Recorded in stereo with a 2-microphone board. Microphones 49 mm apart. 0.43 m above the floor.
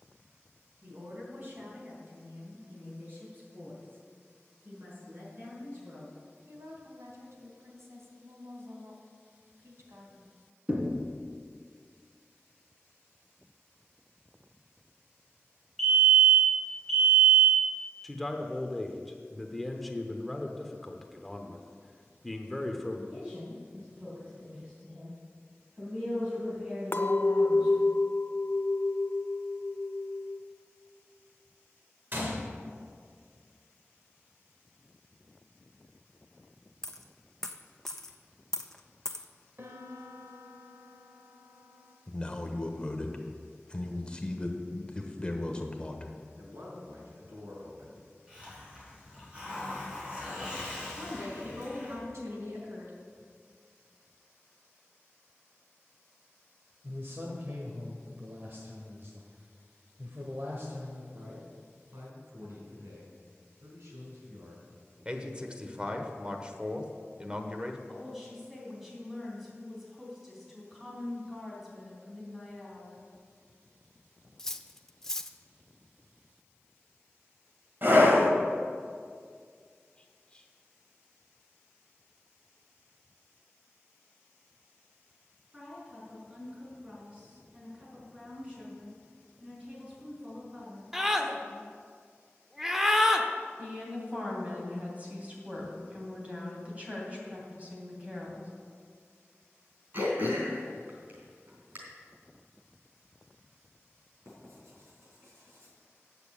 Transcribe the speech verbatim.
The order was shouted up to him in a bishop's voice. He must let down his robe. He wrote a letter to the Princess Momozoro, Peach Garden. She died of old age, and at the end she had been rather difficult to get on with, being very frugal. Vision is focused interest to him. Her meals were prepared in all hours. Now you have heard it, and you will see that if there was a plot. At one point, the door opened. One day, the golden opportunity occurred. When his son came home for the last time in his life, and for the last time in the night, five forty per day, thirty shillings per yard. eighteen sixty-five, March fourth, inaugurated. What will she say when she learns who was hostess to a common guardsman at the midnight hour? Fry a cup of uncooked rice and a cup of brown sugar and a tablespoonful of butter. He and the farmmen had ceased work and were down at the church practicing the carols.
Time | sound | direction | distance
0.8 | a woman speaking | 45° right (ahead or behind) | 3 m
6.5 | a woman speaking | 65° right (ahead or behind) | 2.5 m
10.7 | a thud | 25° right (ahead or behind) | 2.5 m
15.8 | a fire alarm | centre (ahead or behind) | 3 m
18.0 | a man speaking | centre (ahead or behind) | 0.9 m
23.1 | a woman speaking | 25° right (ahead or behind) | 3 m
26.9 | a clink | 50° left (ahead or behind) | 0.6 m
32.1 | a gunshot | 50° right (ahead or behind) | 2.0 m
36.8 | a dropped coin | 10° left (ahead or behind) | 1.0 m
39.6 | a piano | 55° right (ahead or behind) | 1.1 m
42.1 | a man speaking | 20° left (ahead or behind) | 1.2 m
46.4 | a man speaking | 70° right (ahead or behind) | 5 m
48.3 | a hiss | 25° right (ahead or behind) | 4.5 m
51.0 | a woman speaking | 70° right (ahead or behind) | 3.5 m
56.8 | a man speaking | 55° right (ahead or behind) | 1.4 m
61.1 | a man speaking | 65° right (ahead or behind) | 4.5 m
65.0 | a man speaking | 20° right (ahead or behind) | 1.1 m
67.9 | a woman speaking | 5° right (ahead or behind) | 3.5 m
74.4 | cutlery clinking | 10° left (ahead or behind) | 0.5 m
77.8 | a scream | 45° right (ahead or behind) | 2 m
80.0 | whispering | 20° left (ahead or behind) | 1.2 m
85.5 | a woman speaking | 25° right (ahead or behind) | 4.5 m
90.9 | a scream | 10° right (ahead or behind) | 0.9 m
93.6 | a woman speaking | 30° right (ahead or behind) | 3 m
99.9 | throat clearing | 45° right (ahead or behind) | 4 m
104.2 | writing | 65° right (ahead or behind) | 4 m